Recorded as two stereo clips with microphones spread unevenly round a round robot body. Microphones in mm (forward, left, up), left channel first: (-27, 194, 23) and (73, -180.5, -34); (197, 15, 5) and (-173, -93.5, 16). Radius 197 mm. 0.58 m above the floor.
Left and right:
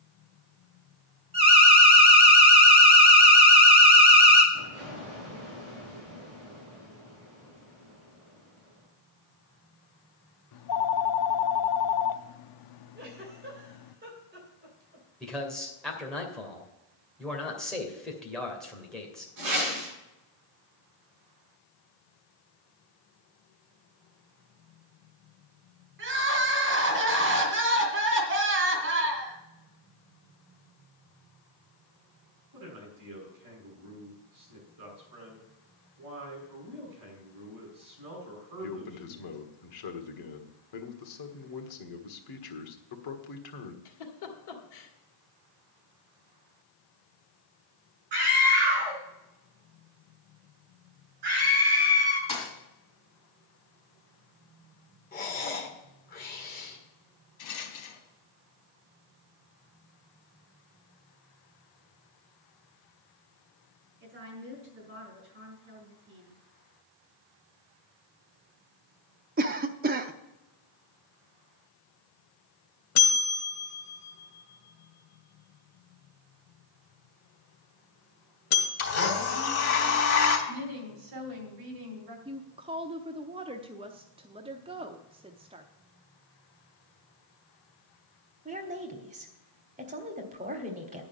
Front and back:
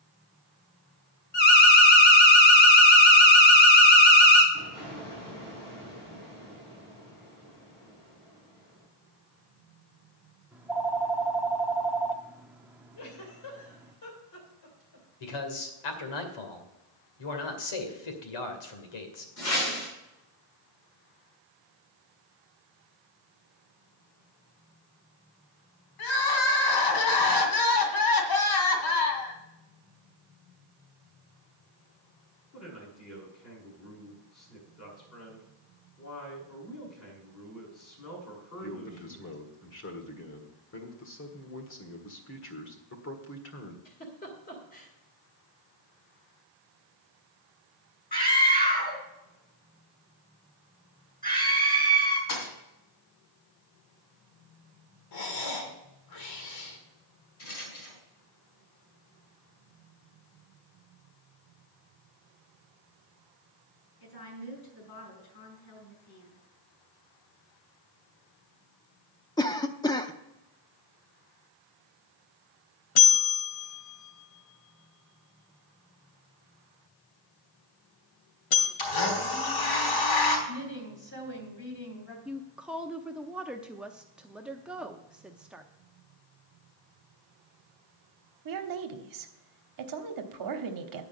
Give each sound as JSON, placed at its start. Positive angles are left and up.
{"t": 1.3, "sound": "an alarm", "azimuth_deg": -25, "distance_m": 1.8}
{"t": 4.5, "sound": "an explosion", "azimuth_deg": -20, "distance_m": 5.5}
{"t": 10.5, "sound": "a phone ringing", "azimuth_deg": 110, "distance_m": 0.7}
{"t": 12.9, "sound": "a giggle", "azimuth_deg": -15, "distance_m": 3.0}
{"t": 15.2, "sound": "a man speaking", "azimuth_deg": 15, "distance_m": 2.5}
{"t": 19.4, "sound": "a whoosh", "azimuth_deg": -35, "distance_m": 7.0}
{"t": 26.0, "sound": "crying", "azimuth_deg": -15, "distance_m": 2.0}
{"t": 32.5, "sound": "a man speaking", "azimuth_deg": -35, "distance_m": 6.5}
{"t": 38.6, "sound": "a man speaking", "azimuth_deg": 75, "distance_m": 1.6}
{"t": 43.9, "sound": "a giggle", "azimuth_deg": 80, "distance_m": 2.5}
{"t": 48.1, "sound": "a scream", "azimuth_deg": -50, "distance_m": 6.0}
{"t": 52.3, "sound": "a thud", "azimuth_deg": 30, "distance_m": 3.0}
{"t": 55.1, "sound": "breathing", "azimuth_deg": 35, "distance_m": 2.0}
{"t": 57.4, "sound": "a rattle", "azimuth_deg": 75, "distance_m": 3.5}
{"t": 64.0, "sound": "a woman speaking", "azimuth_deg": -10, "distance_m": 5.0}
{"t": 69.4, "sound": "a cough", "azimuth_deg": -55, "distance_m": 0.6}
{"t": 73.0, "sound": "a bell", "azimuth_deg": 55, "distance_m": 1.7}
{"t": 78.8, "sound": "a blender", "azimuth_deg": 50, "distance_m": 3.5}
{"t": 80.5, "sound": "a woman speaking", "azimuth_deg": -45, "distance_m": 3.5}
{"t": 82.2, "sound": "a woman speaking", "azimuth_deg": -75, "distance_m": 0.6}
{"t": 88.5, "sound": "a woman speaking", "azimuth_deg": -140, "distance_m": 1.3}